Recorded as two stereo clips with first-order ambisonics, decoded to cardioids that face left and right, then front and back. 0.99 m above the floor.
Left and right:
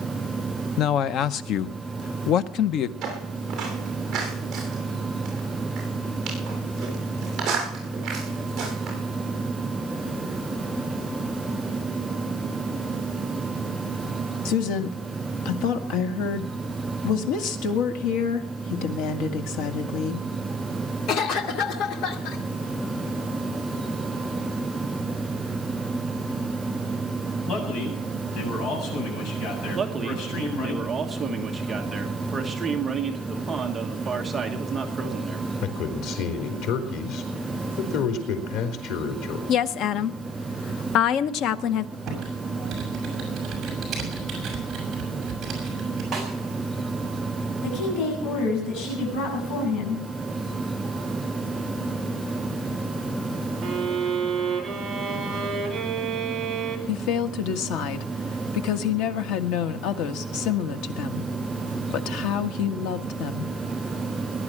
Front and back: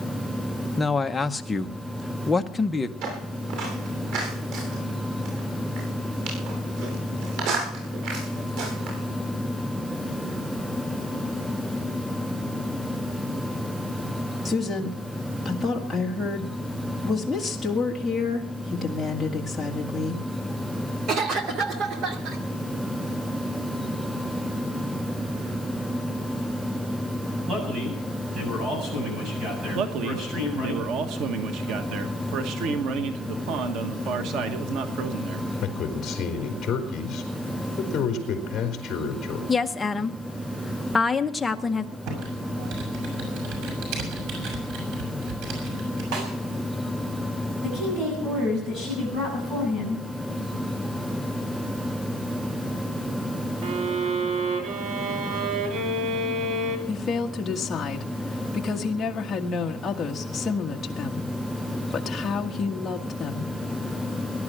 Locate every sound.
0.8 s a man speaking: 75° left, 0.7 m
3.0 s footsteps: 155° right, 8 m
14.4 s a woman speaking: 90° left, 2 m
21.1 s a cough: 130° left, 2 m
27.5 s a man speaking: 125° left, 7.5 m
29.8 s a man speaking: 160° right, 1.3 m
35.6 s a man speaking: 65° left, 4 m
39.5 s a woman speaking: 80° left, 0.8 m
42.0 s typing on a keyboard: 155° right, 6.5 m
46.1 s a snare drum: 175° right, 6 m
47.6 s a woman speaking: 110° left, 8 m
53.6 s a violin: 170° right, 2.5 m
56.9 s a woman speaking: 70° left, 1.4 m